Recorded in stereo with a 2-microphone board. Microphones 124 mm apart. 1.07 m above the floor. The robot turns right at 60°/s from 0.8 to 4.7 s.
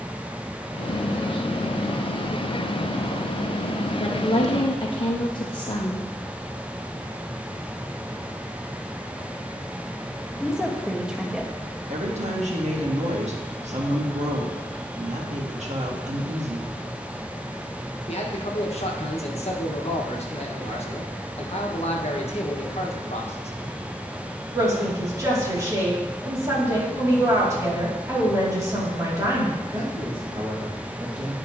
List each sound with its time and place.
4.0 s a woman speaking: 80° left, 0.8 m; by 6.1 s 120° left, 0.8 m
10.4 s a woman speaking: 5° right (ahead or behind), 1.3 m
11.9 s a woman speaking: 65° right (ahead or behind), 1.4 m
18.1 s a man speaking: 60° left (ahead or behind), 1.2 m
24.5 s a woman speaking: 25° right (ahead or behind), 2.5 m
29.7 s a man speaking: 30° right (ahead or behind), 2 m